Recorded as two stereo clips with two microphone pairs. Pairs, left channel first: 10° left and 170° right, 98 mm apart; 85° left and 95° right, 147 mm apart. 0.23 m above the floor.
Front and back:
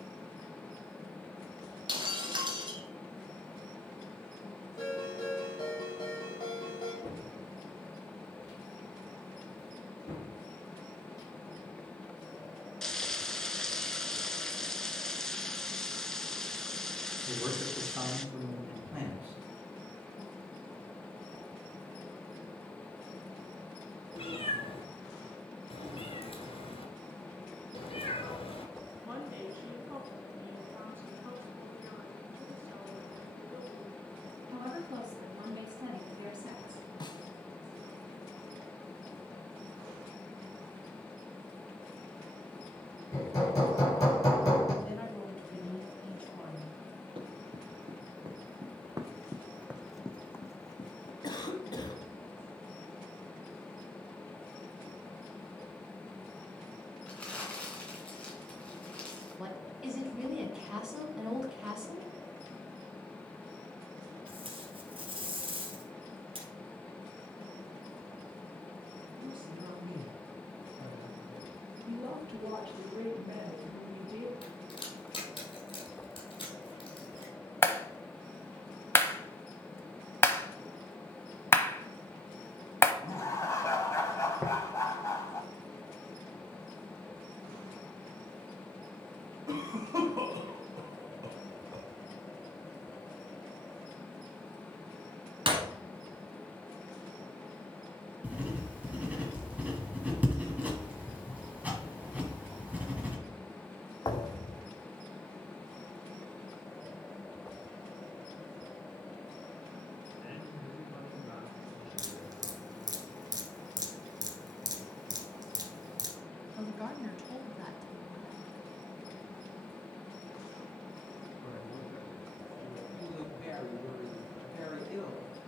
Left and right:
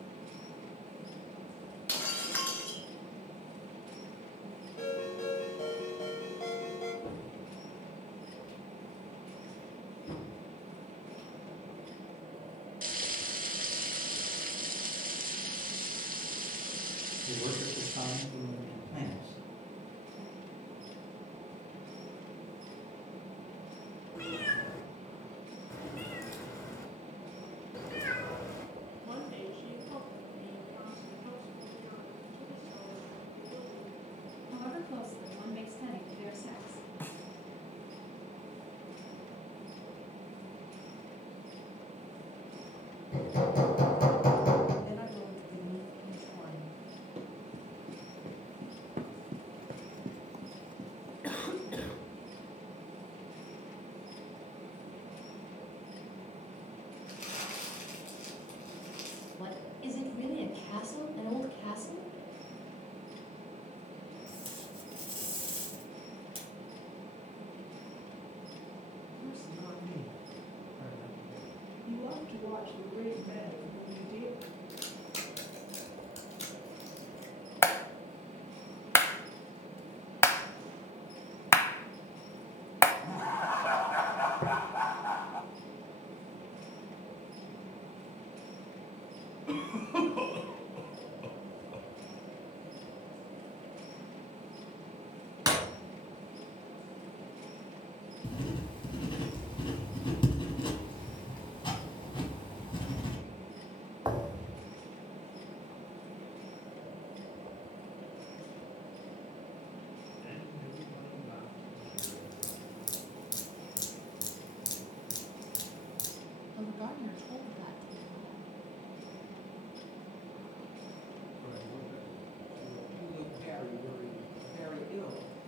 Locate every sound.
1.9 s breaking glass: 160° left, 1.6 m
4.8 s a ringtone: 50° left, 3 m
7.0 s a cupboard door: 65° left, 4.5 m
12.8 s frying: 75° right, 0.6 m
17.2 s a man speaking: 105° right, 2.5 m
24.1 s a cat meowing: 15° left, 1.6 m
29.0 s a woman speaking: 110° right, 2.5 m
34.5 s a woman speaking: 135° right, 3 m
37.0 s a snare drum: 15° left, 0.6 m
43.1 s hammering: 65° left, 4.5 m
44.8 s a woman speaking: 60° left, 1.4 m
47.1 s running footsteps: 140° right, 2 m; by 51.1 s 20° right, 1.0 m
51.2 s a cough: 10° left, 1.4 m
57.1 s crumpling: 85° left, 2.5 m
59.4 s a woman speaking: 110° left, 2.5 m
64.3 s tape being pulled: 150° right, 2 m
69.2 s a man speaking: 170° right, 2.0 m
71.9 s a woman speaking: 130° right, 3 m
74.4 s a crack: 40° left, 3 m
77.6 s a clap: 40° left, 0.8 m
83.0 s laughter: 25° left, 1.4 m
84.4 s tapping: 105° left, 2.0 m
89.5 s a cough: straight behind, 1.4 m
95.5 s breaking glass: 160° right, 1.8 m
98.2 s writing: 120° left, 1.6 m
104.0 s a thud: 35° right, 1.1 m
110.2 s a man speaking: 100° left, 3 m
112.0 s dripping: 140° left, 1.2 m
116.5 s a woman speaking: 75° right, 1.2 m
121.4 s a man speaking: 50° left, 2.5 m
122.9 s a woman speaking: 95° left, 4.5 m